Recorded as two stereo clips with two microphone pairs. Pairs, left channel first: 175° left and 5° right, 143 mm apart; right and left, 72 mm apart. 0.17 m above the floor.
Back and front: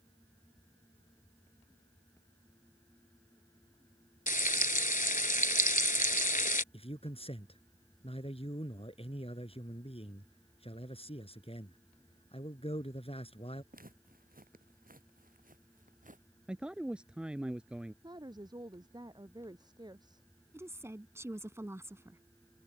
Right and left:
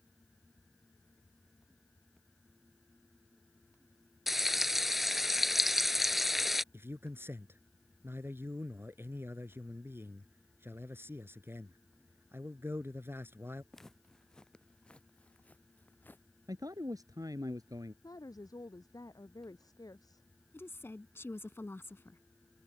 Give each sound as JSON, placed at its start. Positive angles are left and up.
{"t": 4.3, "sound": "frying", "azimuth_deg": 175}
{"t": 6.7, "sound": "a man speaking", "azimuth_deg": 140}
{"t": 13.7, "sound": "footsteps", "azimuth_deg": -5}
{"t": 16.5, "sound": "a man speaking", "azimuth_deg": 80}
{"t": 18.0, "sound": "a woman speaking", "azimuth_deg": -65}
{"t": 20.5, "sound": "a woman speaking", "azimuth_deg": -65}